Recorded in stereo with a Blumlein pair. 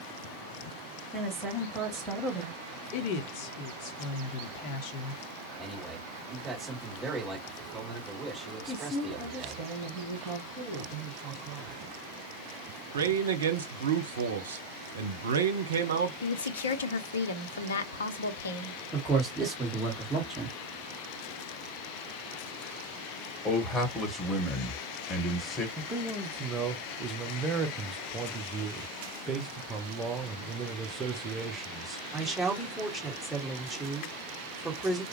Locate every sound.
1.1 s a woman speaking: 20° right, 1.9 m
2.9 s a woman speaking: 45° left, 0.9 m
5.6 s a man speaking: 10° right, 3 m
8.7 s a woman speaking: 30° right, 2.0 m
12.9 s a man speaking: 65° right, 0.8 m
16.2 s a woman speaking: 65° left, 0.9 m
18.9 s a man speaking: 10° right, 1.9 m
23.4 s a man speaking: 15° left, 1.6 m
25.8 s a man speaking: 15° right, 1.2 m
32.1 s a woman speaking: 10° right, 2 m